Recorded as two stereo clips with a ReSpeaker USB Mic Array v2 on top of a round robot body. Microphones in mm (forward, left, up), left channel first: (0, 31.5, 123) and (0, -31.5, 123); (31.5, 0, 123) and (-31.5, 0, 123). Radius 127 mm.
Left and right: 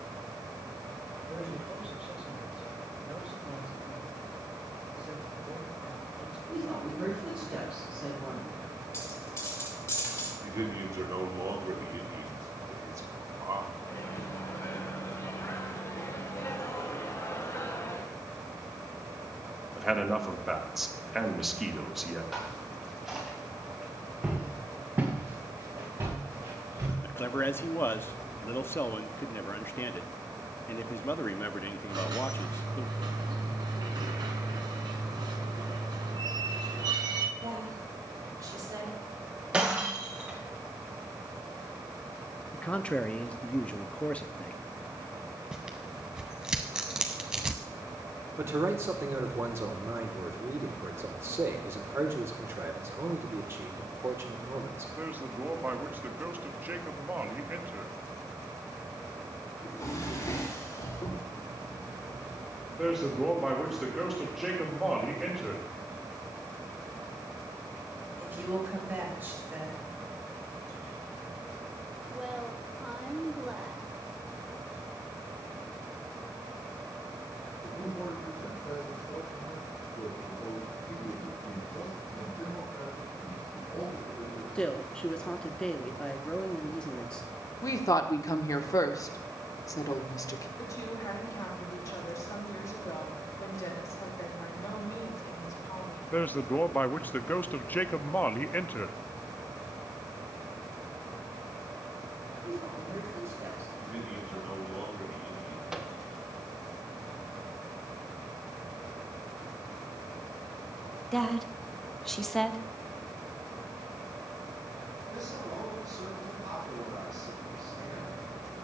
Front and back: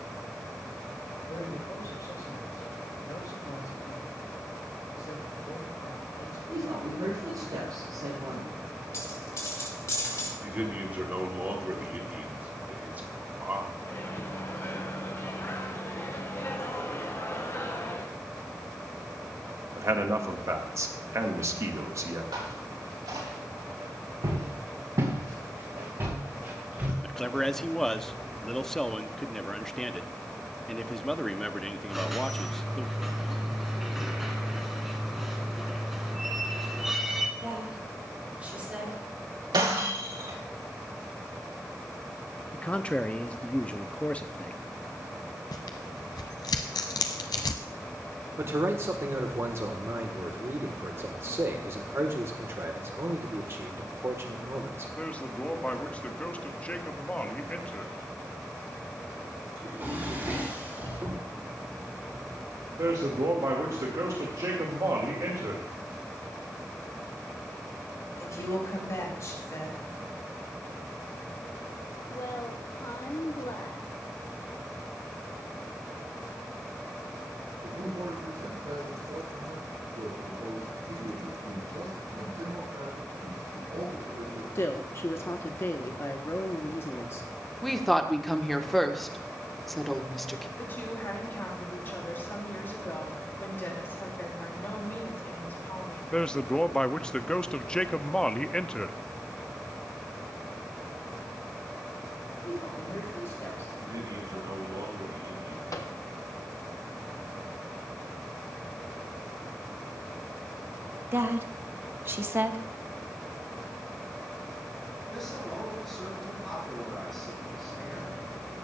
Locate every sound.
1.3 s a man speaking: 20° right, 2.5 m
6.5 s a woman speaking: 165° right, 9 m
8.9 s a dropped coin: 45° left, 6.5 m
10.4 s a man speaking: 120° right, 3 m
13.8 s a microwave: 50° left, 1.6 m
19.8 s a man speaking: 175° right, 1.7 m
22.3 s footsteps: straight behind, 5.5 m; by 26.9 s 115° right, 4.5 m
27.0 s a man speaking: 80° left, 0.9 m
31.9 s a squeak: 90° right, 1.3 m
37.4 s a woman speaking: 110° right, 8 m
39.5 s breaking glass: 165° right, 4 m
42.5 s a man speaking: 45° left, 0.8 m
45.5 s tearing paper: 10° right, 0.6 m
48.4 s a man speaking: 135° right, 1.6 m
55.0 s a man speaking: 55° right, 1.5 m
59.6 s a drawer: 120° left, 6 m
62.8 s a man speaking: 175° right, 2 m
68.2 s a woman speaking: 35° right, 5 m
72.1 s a woman speaking: 15° right, 1.3 m
77.6 s a man speaking: 150° left, 6.5 m
84.5 s a woman speaking: 20° left, 1.2 m
87.6 s a woman speaking: 90° left, 1.4 m
90.6 s a woman speaking: 55° left, 3.5 m
96.1 s a man speaking: 65° left, 0.7 m
102.4 s a woman speaking: 45° right, 6 m
103.8 s a man speaking: 160° right, 9 m
105.7 s a microwave: 10° right, 1.5 m
111.1 s a woman speaking: 170° left, 1.4 m
115.1 s a man speaking: 85° right, 7 m